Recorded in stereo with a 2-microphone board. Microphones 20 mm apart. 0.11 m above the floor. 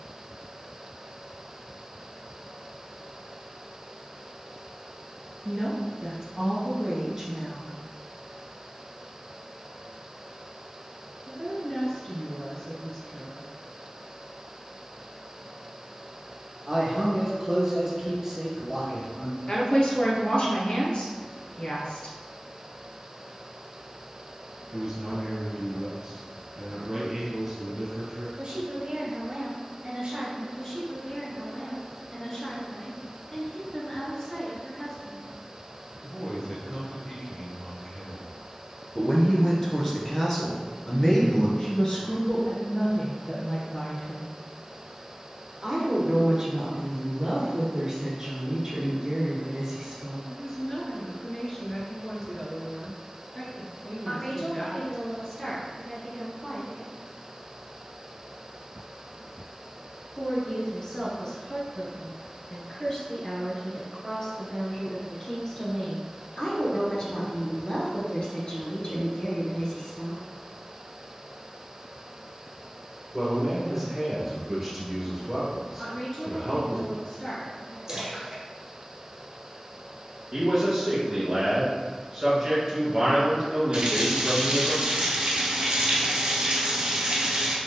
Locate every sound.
5.5 s a woman speaking: 5° right (ahead or behind), 1.2 m
11.3 s a woman speaking: 20° left (ahead or behind), 1.1 m
16.7 s a man speaking: 10° right (ahead or behind), 1.6 m
19.5 s a woman speaking: 45° left (ahead or behind), 1.5 m
24.7 s a man speaking: 25° right (ahead or behind), 2.0 m
28.4 s a woman speaking: 45° right (ahead or behind), 1.7 m
30.6 s a woman speaking: 25° left (ahead or behind), 1.3 m
36.0 s a man speaking: 30° left (ahead or behind), 1.6 m
39.0 s a man speaking: 15° left (ahead or behind), 1.3 m
41.6 s a woman speaking: 35° left (ahead or behind), 1.5 m
45.6 s a woman speaking: 35° right (ahead or behind), 1.5 m
50.3 s a woman speaking: 20° left (ahead or behind), 1.1 m
54.0 s a woman speaking: 20° left (ahead or behind), 1.6 m
60.2 s a woman speaking: 25° left (ahead or behind), 1.9 m
66.4 s a woman speaking: 40° left (ahead or behind), 1.4 m
73.1 s a man speaking: 15° right (ahead or behind), 1.5 m
75.8 s a woman speaking: 15° left (ahead or behind), 1.9 m
77.9 s a splash: 25° right (ahead or behind), 1.8 m
80.3 s a man speaking: centre (ahead or behind), 1.9 m
83.7 s a running tap: 50° right (ahead or behind), 1.2 m